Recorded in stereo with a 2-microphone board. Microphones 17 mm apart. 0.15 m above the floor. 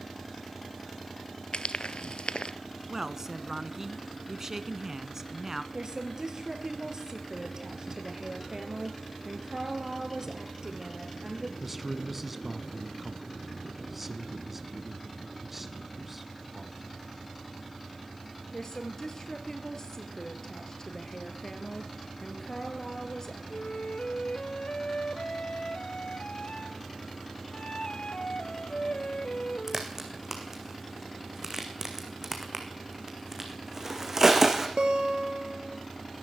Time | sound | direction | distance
1.5 | frying | 70° left (ahead or behind) | 1.1 m
2.9 | a man speaking | 25° right (ahead or behind) | 1.3 m
5.7 | a woman speaking | 35° right (ahead or behind) | 4 m
11.6 | a man speaking | 10° right (ahead or behind) | 1.2 m
18.5 | a woman speaking | 30° left (ahead or behind) | 3.5 m
23.5 | a flute | 70° left (ahead or behind) | 1.2 m
29.7 | a crack | 20° right (ahead or behind) | 3.5 m
34.8 | a guitar | 65° right (ahead or behind) | 4 m